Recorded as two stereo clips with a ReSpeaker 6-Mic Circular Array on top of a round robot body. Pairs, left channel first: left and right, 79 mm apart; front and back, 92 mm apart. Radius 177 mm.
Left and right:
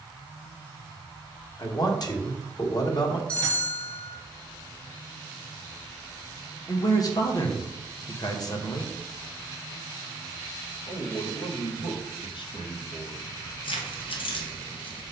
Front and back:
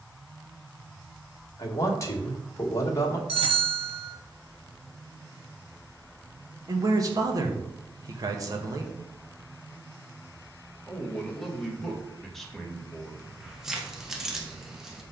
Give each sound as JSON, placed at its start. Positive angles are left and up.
{"t": 1.6, "sound": "a man speaking", "azimuth_deg": 55, "distance_m": 2.0}
{"t": 3.3, "sound": "a bell", "azimuth_deg": 165, "distance_m": 1.5}
{"t": 6.7, "sound": "a man speaking", "azimuth_deg": 130, "distance_m": 1.8}
{"t": 10.9, "sound": "a man speaking", "azimuth_deg": 85, "distance_m": 2.0}
{"t": 13.2, "sound": "keys jangling", "azimuth_deg": 95, "distance_m": 1.2}